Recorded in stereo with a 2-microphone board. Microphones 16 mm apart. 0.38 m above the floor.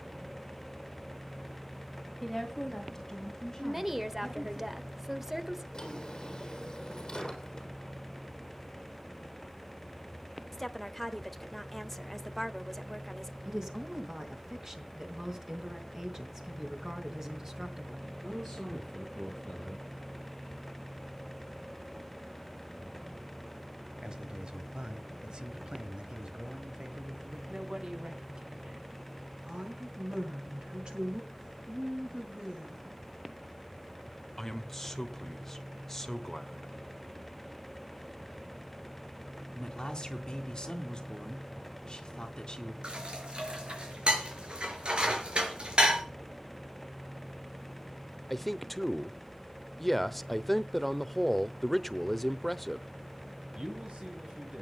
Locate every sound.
2.2 s a woman speaking: 5° left (ahead or behind), 2.5 m; by 4.6 s 35° left (ahead or behind), 4.5 m
3.6 s a woman speaking: 15° right (ahead or behind), 1.5 m
5.7 s a drawer: 35° left (ahead or behind), 6 m
10.5 s a woman speaking: 5° left (ahead or behind), 1.4 m
13.4 s a woman speaking: 30° right (ahead or behind), 3.5 m
18.2 s a man speaking: 15° right (ahead or behind), 7.5 m
24.0 s a man speaking: 60° right (ahead or behind), 1.7 m
27.5 s a woman speaking: 50° right (ahead or behind), 3 m
29.5 s a woman speaking: 65° right (ahead or behind), 5 m
34.4 s a man speaking: 10° left (ahead or behind), 1.7 m
39.5 s a man speaking: 40° left (ahead or behind), 3.5 m
42.8 s dishes clattering: 70° right (ahead or behind), 4.5 m
48.3 s a man speaking: 5° left (ahead or behind), 0.9 m
53.5 s a man speaking: 75° right (ahead or behind), 4.5 m